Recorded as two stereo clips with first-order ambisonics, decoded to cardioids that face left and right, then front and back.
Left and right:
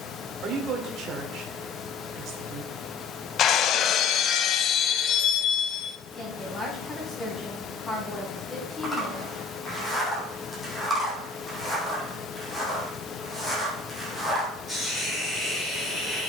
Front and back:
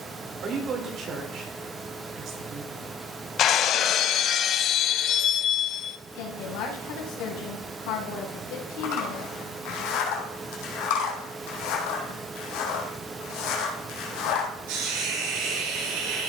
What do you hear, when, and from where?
0.4 s a woman speaking: 135° right, 2.5 m
3.4 s breaking glass: 45° left, 0.7 m
6.1 s a woman speaking: 5° left, 4.5 m
8.8 s a zipper: 5° left, 3.5 m
14.7 s a hiss: straight behind, 6.5 m